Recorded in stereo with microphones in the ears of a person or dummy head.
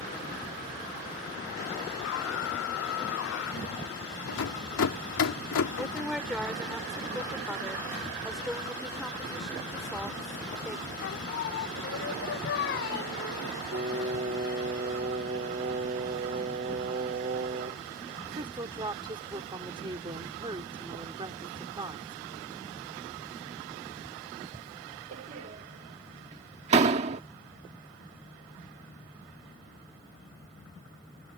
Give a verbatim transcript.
Openware jars are not suitable for butter, as storing the decomposition of the sauce takes time. Crystal dropped his book on the table and hurried to me in breathless surprise.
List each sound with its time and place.
2.0 s a scream: 60° left (ahead or behind)
4.3 s a rattle: 75° left (ahead or behind)
5.8 s a woman speaking: 5° right (ahead or behind)
11.0 s singing: 55° left (ahead or behind)
13.7 s singing: 35° right (ahead or behind)
18.3 s a woman speaking: 20° right (ahead or behind)
25.1 s a door slam: 35° right (ahead or behind)